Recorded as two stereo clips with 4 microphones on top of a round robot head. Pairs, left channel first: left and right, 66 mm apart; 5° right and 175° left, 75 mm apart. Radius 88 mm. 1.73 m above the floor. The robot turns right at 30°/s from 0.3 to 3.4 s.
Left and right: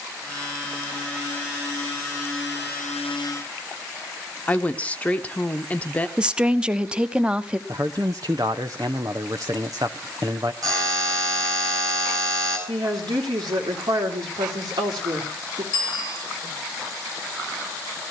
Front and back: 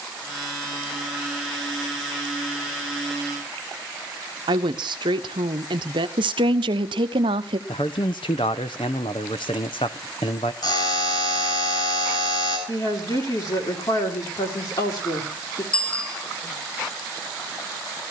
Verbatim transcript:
I went straight home and to bed. The stranger had taken off his... The herdsman's two daughters and their mother were sitting at supper and invited... He has duties that require his presence elsewhere.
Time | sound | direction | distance
4.5 | a woman speaking | 160° left | 1.0 m
6.2 | a woman speaking | 165° right | 1.0 m
7.7 | a man speaking | 35° right | 0.7 m
10.6 | a buzzer | 45° right | 6 m
12.7 | a woman speaking | 55° right | 3.5 m
15.7 | a bicycle bell | 70° left | 8.5 m